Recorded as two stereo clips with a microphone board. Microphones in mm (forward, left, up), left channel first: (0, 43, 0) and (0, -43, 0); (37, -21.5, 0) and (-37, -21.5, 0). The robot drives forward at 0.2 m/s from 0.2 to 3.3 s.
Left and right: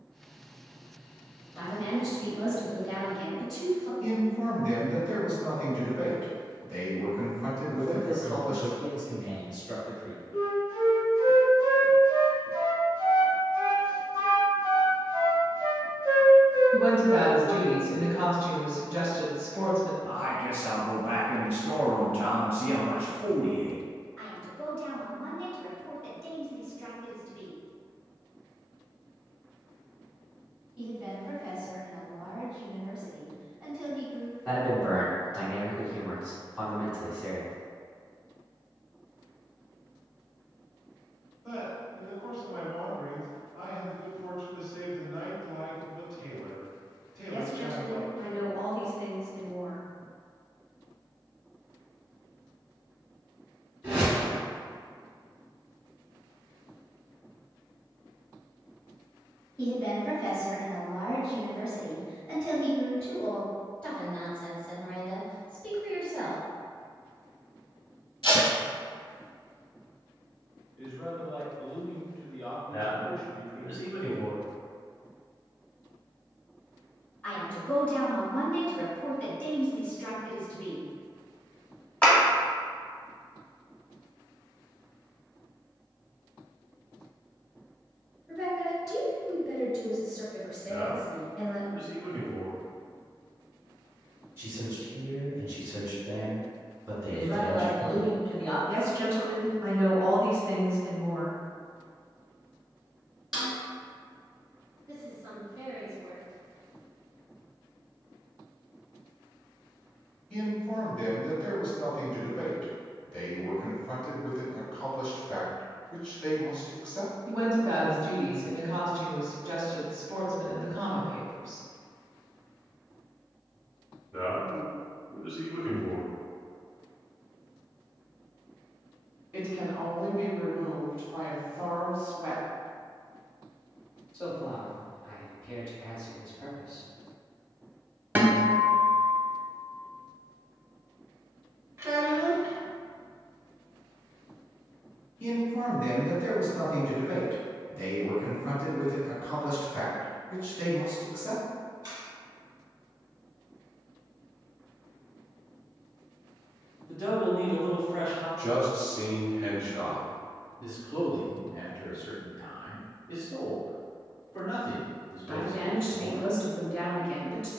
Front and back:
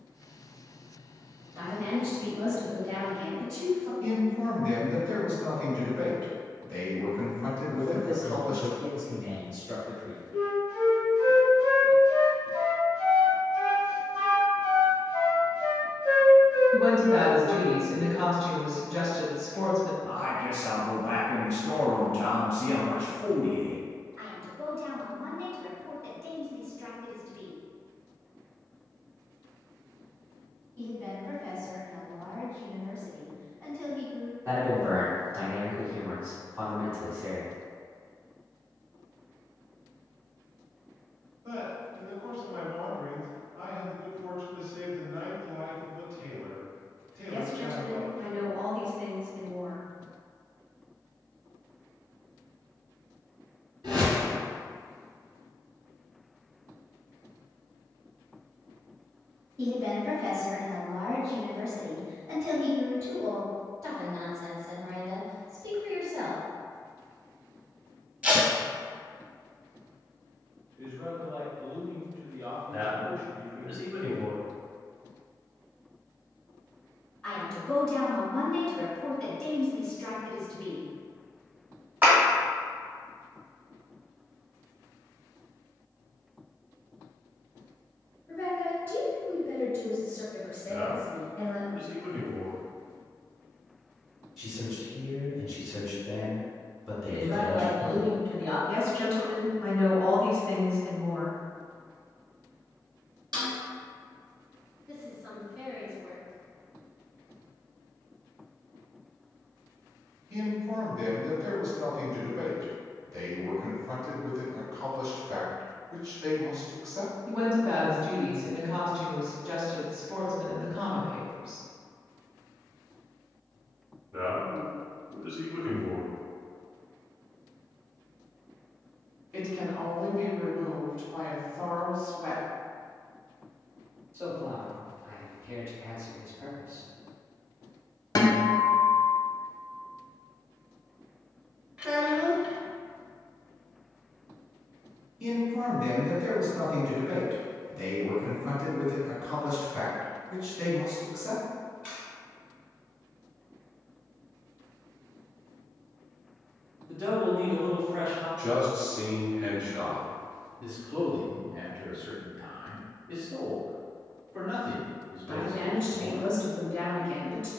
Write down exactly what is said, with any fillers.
I managed to get most of them down again, but two fl- Inform them that there was nothing to debate. They were confronted with Before their this help, accomplished. Wickham's companion struck the creek. He went about his duties in the costume of suggested sportsmen. I guess I'll go back in the storeroom, Tom, and see how much food he ate. I am to go down on Monday to report that Dame's distracted as to be. He had been a professor in a large university until he grew... That had been Vern, dynamically humorous, fundamentally sad. But, in the course of my wanderings, I had the good fortune to save the ninth life of a tailor. Tailor's yes, gentlemen, like... I know all these things and more. He had been a professor in a large university until he grew too old. Talking nonsense, said Miranda. Speak for yourself. It is rather like alluding to the obvious uh, connection between... What is he looking for? I am to go down on Monday to report that Dame's distracted as to be. Rebecca, do you think we'd better do as the circular says uh, and let... What is he looking for? She searched here and she searched there, but they it is rather like to... alluding to the obvious. Yes, gentlemen, I know all these things and more. This is some fairy's work. He informed them that there was nothing to debate. They were confronted with an accomplished fact which they must accept. He went about his duties in the costume of suggested sportsmen in the comic papers. Uh, what is he looking for? It can only be removed by a thorough sweat. Soapflower, I am prepared to answer his purpose. Colonel? He informed them that there was nothing to debate. They were confronted with an accomplished fact which they must accept. The dough will need a little fresh hot. Just seen Henshaw. This clothing, after a certain time, is sold. For nothing is what I managed to get most of them down again, but...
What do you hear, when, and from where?
1.6 s a woman speaking: straight behind, 1.5 m
4.0 s a man speaking: 155° right, 1.4 m
7.7 s a man speaking: 160° right, 1.8 m
10.3 s a flute: 115° right, 1.3 m
16.7 s a woman speaking: 80° right, 1.1 m
20.0 s a man speaking: 50° right, 1.5 m
24.2 s a woman speaking: 155° left, 1.2 m
30.8 s a woman speaking: 170° right, 1.5 m
34.5 s a man speaking: 165° right, 1.6 m
41.4 s a man speaking: 175° left, 1.6 m
47.3 s a woman speaking: 120° right, 1.7 m
53.8 s a whoosh: 160° right, 1.7 m
59.6 s a woman speaking: 160° left, 1.2 m
63.8 s a woman speaking: 160° left, 1.3 m
68.2 s tape being pulled: 110° left, 0.8 m
70.8 s a man speaking: 170° left, 1.1 m
72.7 s a man speaking: 125° left, 1.6 m
77.2 s a woman speaking: 55° left, 0.9 m
82.0 s a clap: 150° left, 0.8 m
88.3 s a woman speaking: straight ahead, 1.5 m
90.7 s a man speaking: 110° right, 1.3 m
94.4 s a man speaking: 100° right, 1.5 m
97.1 s a man speaking: 175° left, 1.6 m
98.7 s a woman speaking: 75° right, 1.0 m
103.3 s a snare drum: 170° right, 1.6 m
104.9 s a woman speaking: 115° right, 1.4 m
110.3 s a man speaking: 165° left, 1.4 m
117.3 s a woman speaking: 125° right, 1.9 m
124.1 s a man speaking: 175° right, 1.3 m
129.3 s a woman speaking: 115° right, 1.3 m
134.1 s a man speaking: 155° left, 1.1 m
138.2 s a guitar: 20° right, 0.5 m
141.8 s a child speaking: 110° right, 0.5 m
145.2 s a man speaking: 115° left, 1.4 m
151.8 s a camera shutter: 115° right, 1.5 m
156.9 s a man speaking: 150° left, 1.3 m
158.4 s a man speaking: 120° right, 1.7 m
160.6 s a man speaking: 120° left, 1.2 m
165.3 s a woman speaking: 30° left, 1.0 m